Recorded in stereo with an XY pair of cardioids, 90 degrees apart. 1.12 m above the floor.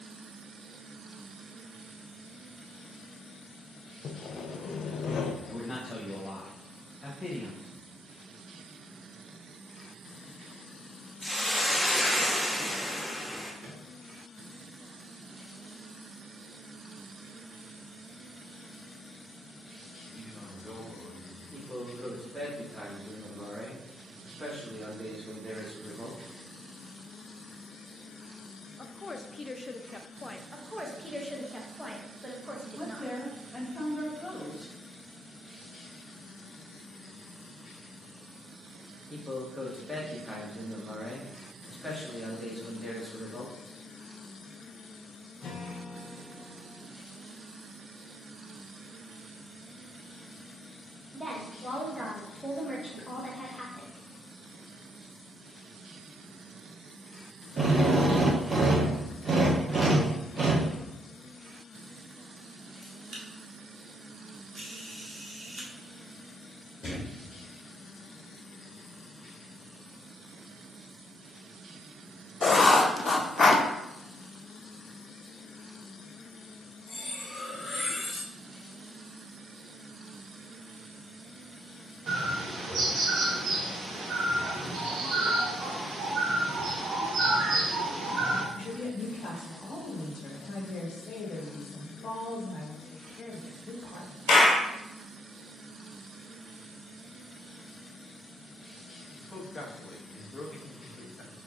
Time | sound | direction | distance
4.0 | sawing | 55° left | 0.6 m
5.5 | a man speaking | 20° left | 1.1 m
11.2 | a hiss | 15° left | 1.2 m
13.6 | a microwave | 65° right | 1.2 m
20.1 | a man speaking | 15° left | 1.6 m
21.5 | a man speaking | 10° right | 1.8 m
28.8 | a woman speaking | 35° left | 0.6 m
30.5 | a woman speaking | straight ahead | 1.0 m
32.8 | a woman speaking | 20° left | 2 m
39.1 | a man speaking | 10° left | 1.8 m
45.4 | a guitar | 55° left | 0.7 m
51.1 | a woman speaking | 5° left | 1.6 m
57.6 | a drill | 40° right | 0.9 m
62.8 | a camera shutter | 45° right | 1.3 m
66.8 | a thud | 40° left | 1.7 m
72.4 | writing | 45° left | 0.6 m
76.9 | cutlery clinking | 50° left | 1.3 m
82.1 | a bird | 65° right | 1.2 m
88.5 | a woman speaking | 60° left | 1.5 m
94.3 | a clap | 50° left | 1.1 m
99.1 | a man speaking | 40° left | 1.4 m